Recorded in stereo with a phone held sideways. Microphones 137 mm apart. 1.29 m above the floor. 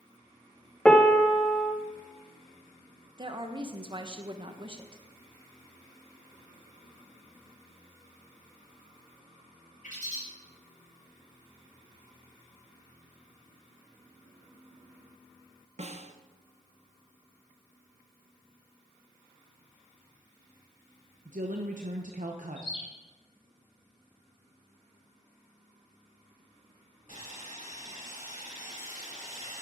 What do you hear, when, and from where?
0.8 s a piano: 5° left (ahead or behind), 0.8 m
3.2 s a woman speaking: 40° right (ahead or behind), 1.1 m
9.8 s a bird: 75° left (ahead or behind), 4 m
15.8 s a snare drum: 55° right (ahead or behind), 0.7 m
21.2 s a woman speaking: 75° right (ahead or behind), 0.8 m
22.6 s a bird: 35° left (ahead or behind), 5 m
27.1 s sawing: 75° left (ahead or behind), 6 m